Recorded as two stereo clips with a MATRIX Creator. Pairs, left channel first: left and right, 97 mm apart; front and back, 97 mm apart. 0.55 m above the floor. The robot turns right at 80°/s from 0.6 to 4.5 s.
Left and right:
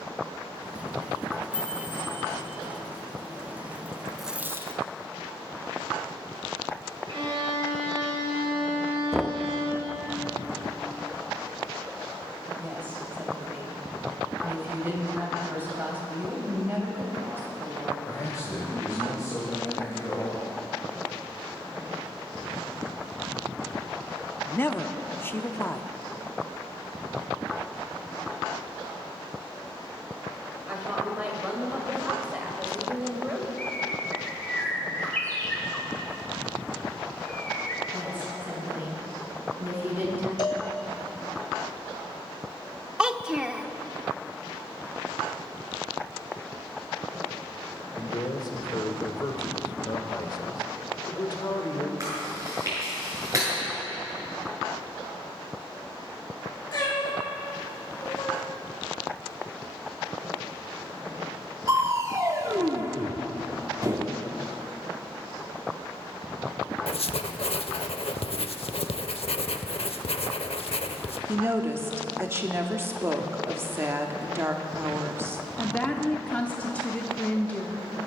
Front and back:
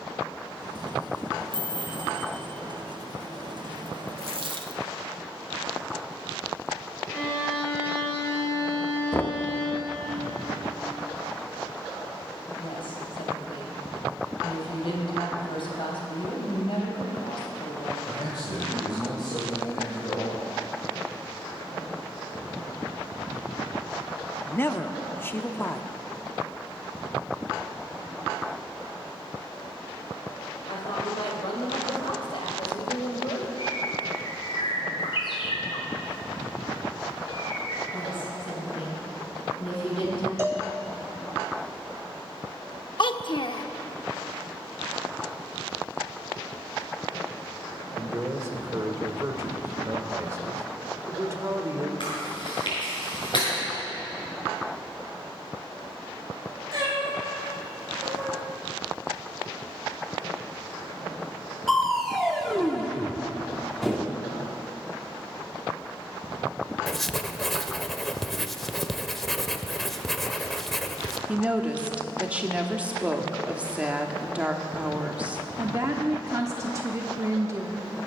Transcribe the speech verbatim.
Never, she replied. I thought we might run them up the Hopstaff as we do in Bruges. Yes, said Marie. And if you didn't... Hector! And girls encourage their virtues, not vices. The brutality rate... He noticed that she never spoke of sad, dark hours. And that constituted grandeur.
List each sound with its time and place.
1.5 s a chime: 170° right, 4.5 m; by 2.3 s 110° right, 4.5 m
4.2 s a dropped coin: straight behind, 1.1 m; by 4.8 s 155° right, 1.1 m
7.1 s a violin: 65° right, 5 m
9.1 s knocking: 10° right, 0.7 m
12.6 s a woman speaking: 20° right, 3.5 m
18.1 s a man speaking: 40° left, 2.5 m
24.5 s a man speaking: 45° left, 0.7 m
30.7 s a woman speaking: 15° right, 3 m
33.6 s a bird: 20° left, 2.5 m
37.9 s a woman speaking: 20° right, 4.5 m
40.4 s a cowbell: 120° left, 2 m
43.0 s a child speaking: 10° right, 0.7 m
47.9 s a man speaking: 125° left, 1.5 m
52.0 s chewing: 35° right, 6.5 m
56.7 s a cat meowing: 135° left, 4.5 m
61.7 s crushing: 90° right, 1.2 m
66.9 s writing: 90° left, 0.7 m
71.3 s a woman speaking: 120° right, 1.1 m
75.6 s a woman speaking: 150° left, 0.9 m